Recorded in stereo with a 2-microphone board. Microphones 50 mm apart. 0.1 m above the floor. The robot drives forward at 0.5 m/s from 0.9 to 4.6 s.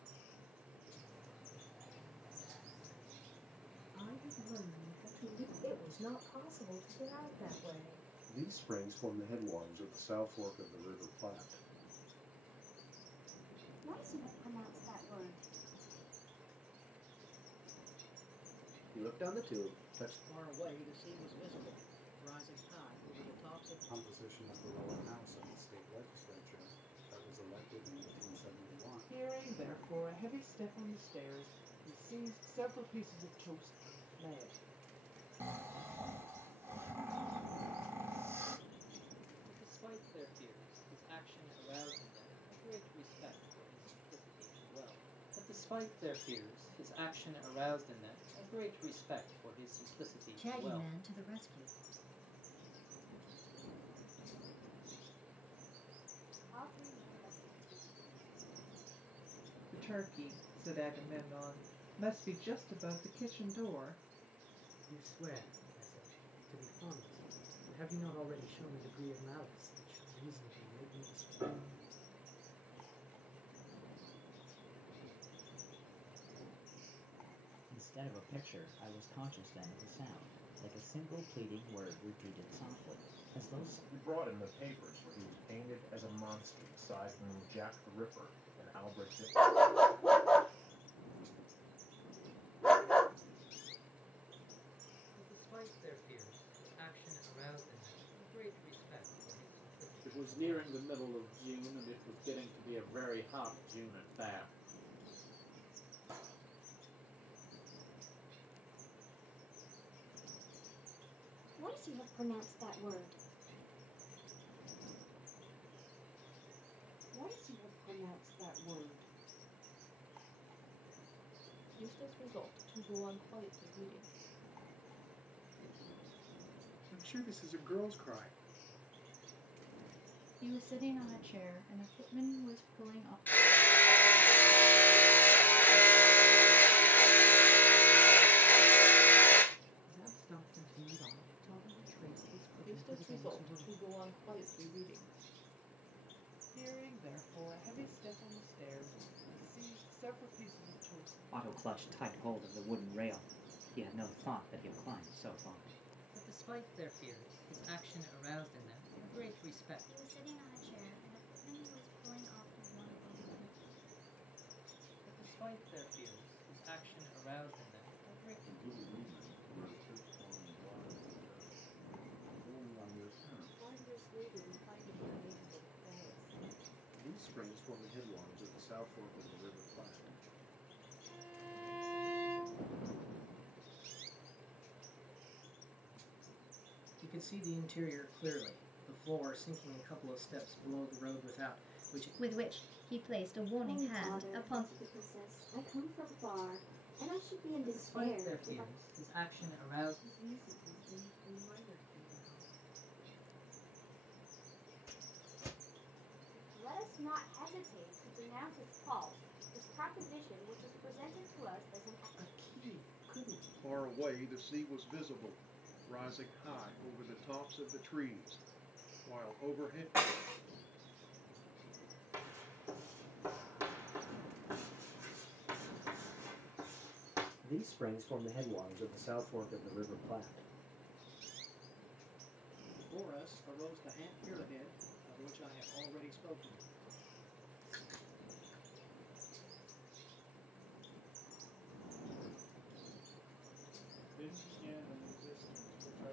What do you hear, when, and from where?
3.9 s a woman speaking: 35° right (ahead or behind), 1.3 m
5.6 s a woman speaking: 40° right (ahead or behind), 4 m
8.3 s a man speaking: 65° right (ahead or behind), 3 m
13.8 s a woman speaking: 65° right (ahead or behind), 4.5 m
18.9 s a man speaking: 35° right (ahead or behind), 1.7 m
20.3 s a man speaking: 5° left (ahead or behind), 2.5 m
23.9 s a man speaking: 65° right (ahead or behind), 3.5 m
29.1 s a woman speaking: 40° right (ahead or behind), 3 m
35.4 s snoring: 55° right (ahead or behind), 0.7 m
39.5 s a man speaking: 20° right (ahead or behind), 2.5 m
45.4 s a man speaking: 60° right (ahead or behind), 2 m
50.4 s a woman speaking: centre (ahead or behind), 1.1 m
56.5 s a woman speaking: 60° right (ahead or behind), 4.5 m
59.7 s a woman speaking: 20° right (ahead or behind), 1.6 m
64.9 s a man speaking: 20° right (ahead or behind), 1.3 m
71.4 s a piano: 70° right (ahead or behind), 2.5 m
77.7 s a man speaking: 45° right (ahead or behind), 3 m
83.9 s a man speaking: 55° right (ahead or behind), 3.5 m
89.3 s a dog barking: 10° left (ahead or behind), 1.3 m
95.2 s a man speaking: 35° left (ahead or behind), 1.7 m
100.0 s a man speaking: 65° right (ahead or behind), 4 m
106.1 s a gunshot: 85° right, 1.2 m
111.6 s a woman speaking: 5° right (ahead or behind), 2.5 m
117.1 s a woman speaking: 60° right (ahead or behind), 2.5 m
121.8 s a woman speaking: 5° left (ahead or behind), 2 m
126.9 s a man speaking: 5° left (ahead or behind), 1.7 m
130.4 s a woman speaking: 30° right (ahead or behind), 2 m
133.3 s hammering: 40° left (ahead or behind), 0.6 m
139.9 s a woman speaking: 25° right (ahead or behind), 1.7 m
142.7 s a woman speaking: 10° left (ahead or behind), 1.8 m
146.6 s a woman speaking: 40° right (ahead or behind), 1.6 m
151.3 s a man speaking: 25° right (ahead or behind), 1.6 m
156.2 s a man speaking: 10° right (ahead or behind), 1.2 m
159.9 s a woman speaking: 10° right (ahead or behind), 1.4 m
165.1 s a man speaking: 30° left (ahead or behind), 1.6 m
168.4 s a man speaking: 60° right (ahead or behind), 3.5 m
173.6 s a woman speaking: 50° right (ahead or behind), 3 m
177.0 s a man speaking: 20° right (ahead or behind), 1.8 m
181.1 s a violin: 35° right (ahead or behind), 1.8 m
187.0 s a man speaking: 20° left (ahead or behind), 1.3 m
192.2 s a woman speaking: 15° right (ahead or behind), 1.3 m
193.7 s a woman speaking: 65° right (ahead or behind), 3 m
197.6 s a man speaking: 60° right (ahead or behind), 3.5 m
200.0 s a woman speaking: 55° right (ahead or behind), 4 m
204.9 s a whoosh: 80° right, 1.3 m
206.6 s a woman speaking: 45° right (ahead or behind), 3.5 m
212.2 s a woman speaking: 60° right (ahead or behind), 2.5 m
213.6 s a man speaking: 15° right (ahead or behind), 1.5 m
219.9 s breaking glass: 55° right (ahead or behind), 4 m
222.1 s writing: 65° right (ahead or behind), 4 m
227.4 s a man speaking: 65° right (ahead or behind), 3 m
232.8 s a man speaking: 15° left (ahead or behind), 2.5 m
237.6 s a crack: 75° right (ahead or behind), 3.5 m
244.2 s a man speaking: 20° right (ahead or behind), 3 m